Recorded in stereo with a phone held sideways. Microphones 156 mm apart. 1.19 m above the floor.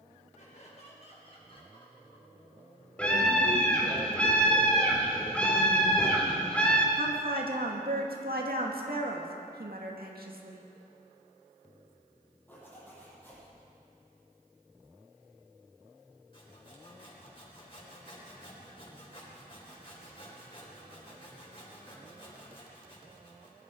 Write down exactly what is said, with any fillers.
Come fly down, birds fly down, sparrows, he muttered anxiously.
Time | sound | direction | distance
0.3 | laughter | 50° left (ahead or behind) | 5 m
3.0 | a scream | 10° left (ahead or behind) | 5 m
7.0 | a woman speaking | 75° right (ahead or behind) | 2 m
12.5 | a zipper | 15° left (ahead or behind) | 6.5 m
16.3 | sawing | 35° left (ahead or behind) | 4 m